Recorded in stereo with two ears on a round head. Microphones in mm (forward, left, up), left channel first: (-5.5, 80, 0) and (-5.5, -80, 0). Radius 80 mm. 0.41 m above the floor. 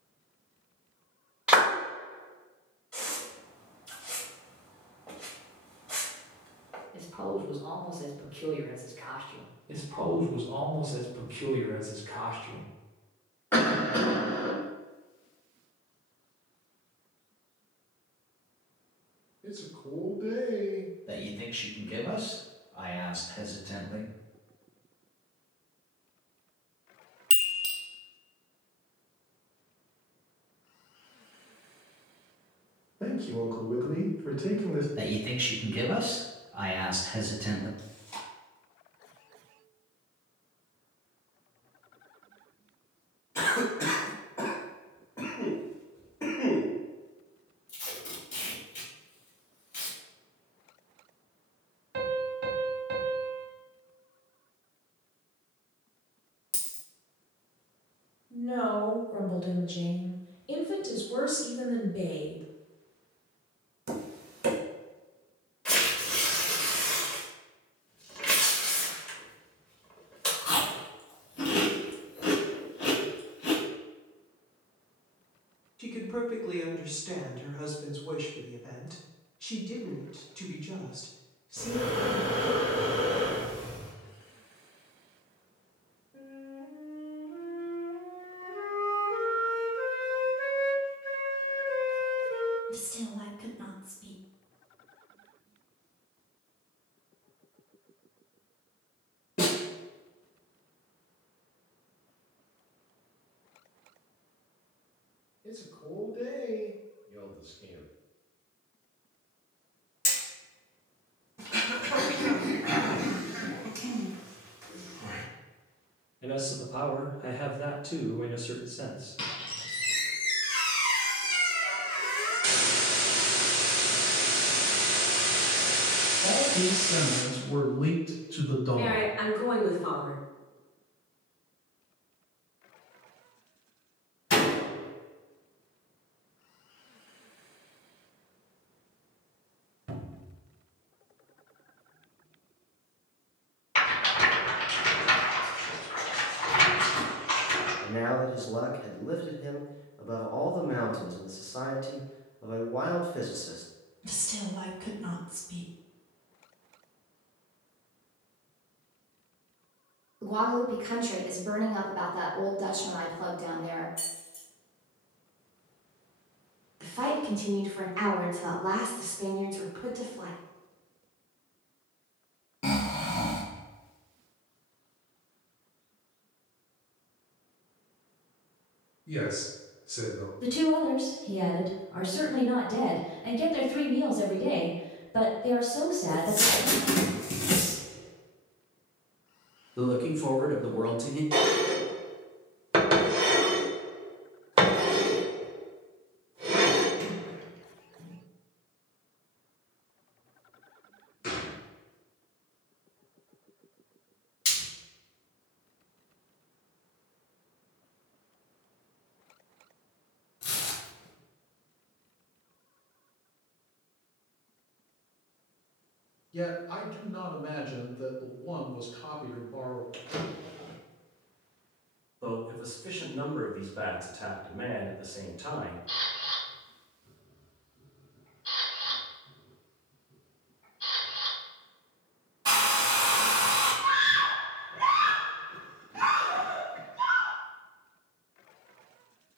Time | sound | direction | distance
1.5 | a clap | 5° right (ahead or behind) | 1.7 m
2.9 | a squeak | 5° left (ahead or behind) | 1.4 m
6.9 | a man speaking | 5° right (ahead or behind) | 1.2 m
9.7 | a man speaking | 20° right (ahead or behind) | 1.1 m
13.5 | a cough | 10° left (ahead or behind) | 1.6 m
19.4 | a man speaking | 10° right (ahead or behind) | 0.8 m
21.1 | a man speaking | 15° left (ahead or behind) | 1.1 m
27.3 | a chime | centre (ahead or behind) | 0.5 m
33.0 | a man speaking | 5° left (ahead or behind) | 1.2 m
35.0 | a man speaking | 10° right (ahead or behind) | 1.9 m
37.8 | chewing | 15° left (ahead or behind) | 1.7 m
43.4 | a cough | 15° left (ahead or behind) | 1.3 m
47.7 | tape being pulled | 40° left (ahead or behind) | 0.9 m
51.9 | a piano | 60° right (ahead or behind) | 0.6 m
56.5 | a dropped coin | 20° left (ahead or behind) | 1.1 m
58.3 | a woman speaking | 30° left (ahead or behind) | 1.3 m
63.9 | tapping | 55° right (ahead or behind) | 1.0 m
65.7 | tearing paper | 5° left (ahead or behind) | 0.7 m
70.4 | chewing | 60° left (ahead or behind) | 1.1 m
75.8 | a woman speaking | 5° left (ahead or behind) | 1.2 m
81.6 | breathing | 35° left (ahead or behind) | 1.0 m
86.1 | a flute | 20° left (ahead or behind) | 1.2 m
92.7 | a woman speaking | centre (ahead or behind) | 0.8 m
99.4 | a snare drum | 50° left (ahead or behind) | 1.4 m
105.4 | a man speaking | 15° left (ahead or behind) | 1.9 m
110.0 | hammering | 50° left (ahead or behind) | 1.8 m
111.4 | throat clearing | 15° right (ahead or behind) | 1.5 m
116.2 | a man speaking | 50° left (ahead or behind) | 1.2 m
119.2 | a squeak | 30° left (ahead or behind) | 1.0 m
122.4 | a hiss | 60° right (ahead or behind) | 0.7 m
126.2 | a man speaking | 45° left (ahead or behind) | 1.9 m
128.7 | a woman speaking | 55° left (ahead or behind) | 1.7 m
134.3 | a door slam | 65° left (ahead or behind) | 1.9 m
139.9 | a cupboard door | 65° right (ahead or behind) | 0.5 m
143.8 | a rattle | 40° left (ahead or behind) | 1.8 m
147.8 | a man speaking | 15° left (ahead or behind) | 0.8 m
154.0 | a woman speaking | 30° right (ahead or behind) | 1.6 m
160.2 | a woman speaking | 30° right (ahead or behind) | 0.8 m
164.0 | keys jangling | 35° left (ahead or behind) | 1.8 m
166.8 | a woman speaking | 20° right (ahead or behind) | 1.1 m
172.6 | snoring | 35° left (ahead or behind) | 0.8 m
179.1 | a man speaking | 65° left (ahead or behind) | 1.7 m
180.4 | a woman speaking | 50° left (ahead or behind) | 1.7 m
186.1 | tape being pulled | 75° left (ahead or behind) | 0.9 m
189.8 | a woman speaking | centre (ahead or behind) | 0.8 m
191.3 | dishes clattering | 30° right (ahead or behind) | 0.9 m
197.0 | a sliding door | 55° right (ahead or behind) | 0.6 m
201.2 | a gunshot | 50° left (ahead or behind) | 1.0 m
204.4 | frying | 65° left (ahead or behind) | 1.6 m
210.4 | tearing paper | 60° left (ahead or behind) | 0.6 m
216.3 | a man speaking | 25° left (ahead or behind) | 1.0 m
219.9 | a drawer | 35° right (ahead or behind) | 1.1 m
222.2 | a man speaking | 20° right (ahead or behind) | 1.5 m
225.9 | a camera shutter | 35° left (ahead or behind) | 1.9 m
232.4 | a hair dryer | 25° right (ahead or behind) | 1.1 m
233.8 | a scream | 10° right (ahead or behind) | 1.5 m